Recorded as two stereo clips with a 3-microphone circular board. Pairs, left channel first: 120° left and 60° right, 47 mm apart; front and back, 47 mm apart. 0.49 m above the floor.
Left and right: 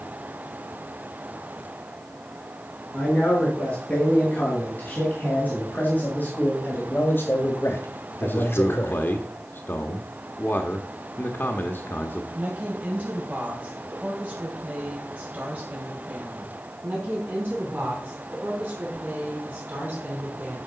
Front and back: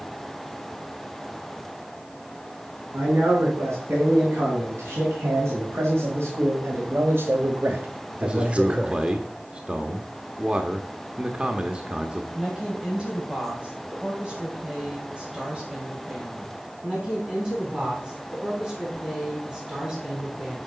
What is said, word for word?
I now request Bailey and Conway to shake hands in the presence of the school and acknowledge their regret that what has occurred. This is true of clay, stone, water, and the commonest kinds of... When I came into the box, the orchestra played the Star Spangled Banner. When I came into the box, the orchestra played the Star Spangled Banner.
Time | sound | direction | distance
2.9 | a man speaking | straight behind | 4.5 m
8.2 | a man speaking | 125° left | 0.9 m
12.3 | a woman speaking | 115° right | 3 m
16.8 | a woman speaking | 105° right | 5 m